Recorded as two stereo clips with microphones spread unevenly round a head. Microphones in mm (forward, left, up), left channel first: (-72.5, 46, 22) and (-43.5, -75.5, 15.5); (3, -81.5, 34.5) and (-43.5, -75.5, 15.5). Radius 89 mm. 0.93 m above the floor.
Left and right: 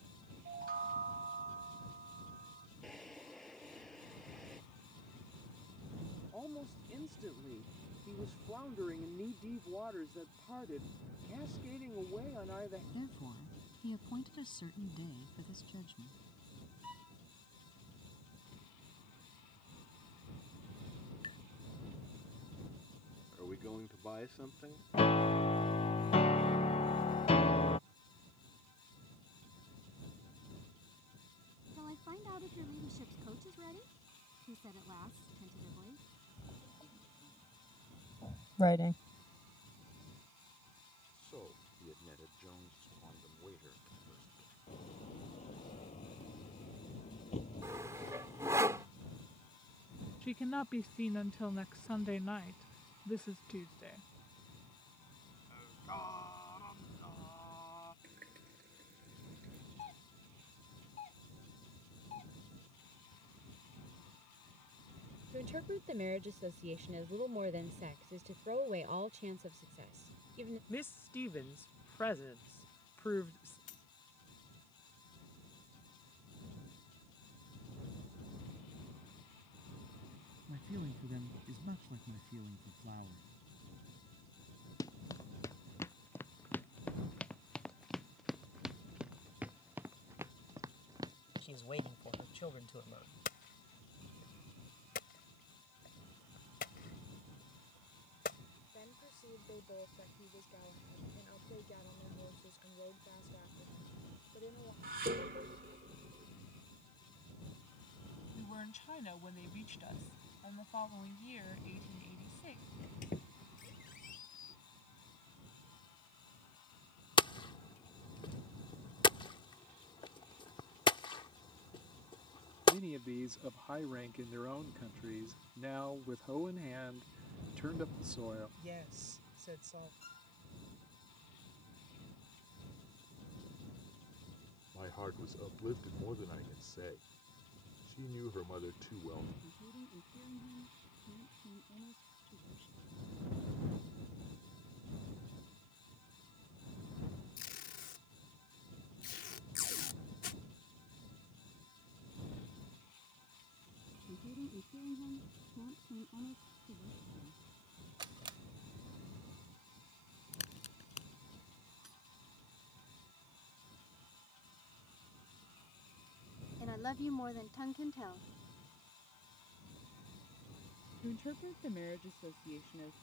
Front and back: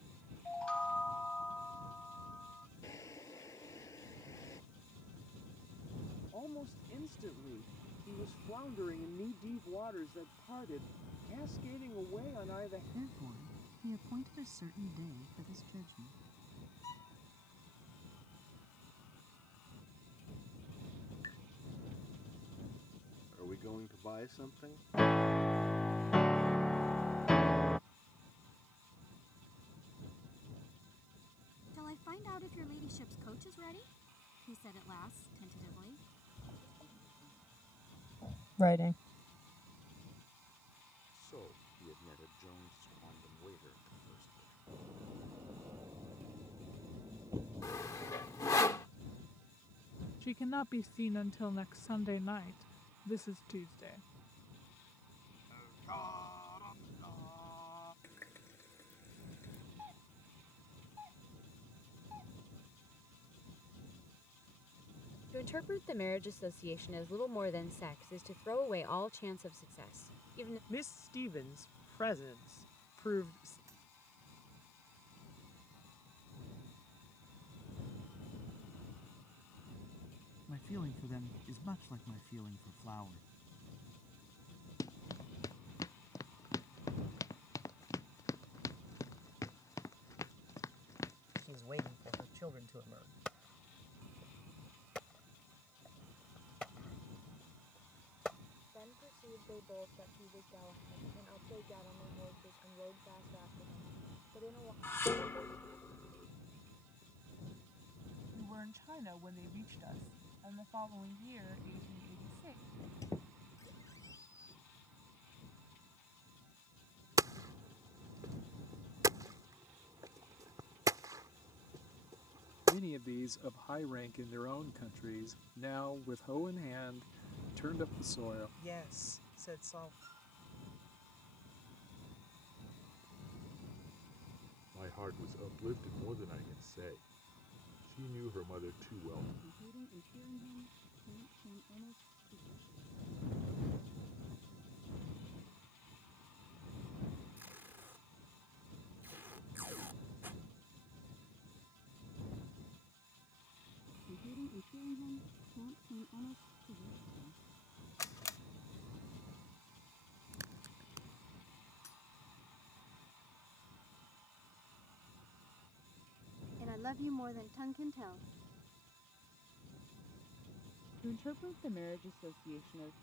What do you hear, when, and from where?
0.5 s a chime: 65° right
2.8 s a drawer: 15° left
6.3 s a woman speaking: 15° left
12.9 s a woman speaking: 155° left
16.8 s a violin: 5° left
21.2 s tapping: 35° left
23.3 s a man speaking: 20° left
24.9 s a piano: 95° left
31.7 s a woman speaking: 5° right
36.4 s writing: 35° left
41.1 s a man speaking: 20° left
44.7 s a door slam: 135° left
47.6 s sawing: 5° right
50.2 s a woman speaking: 20° left
55.5 s singing: 30° left
58.0 s a running tap: 35° right
59.8 s a doorbell: 125° left
65.3 s a woman speaking: 25° right
70.7 s a woman speaking: 30° left
73.7 s a dropped coin: 100° left
80.5 s a man speaking: 35° right
84.8 s running footsteps: 30° left; by 92.3 s 15° right
91.4 s a man speaking: 145° left
93.2 s hammering: 75° left
98.7 s a woman speaking: 70° left
104.8 s dishes clattering: 40° right
108.3 s a woman speaking: 130° left
112.8 s a squeak: 55° left
117.2 s hammering: 155° left
122.7 s a man speaking: 5° left
128.6 s a woman speaking: 30° right
130.0 s a violin: 140° left
134.7 s a man speaking: 160° left
139.4 s a woman speaking: 45° left
147.4 s tape being pulled: 90° left
154.1 s a woman speaking: 25° left
158.0 s a camera shutter: 15° right
160.3 s a crack: 130° left
161.8 s a dropped coin: 10° left
166.6 s a woman speaking: 165° left
171.0 s a woman speaking: 55° left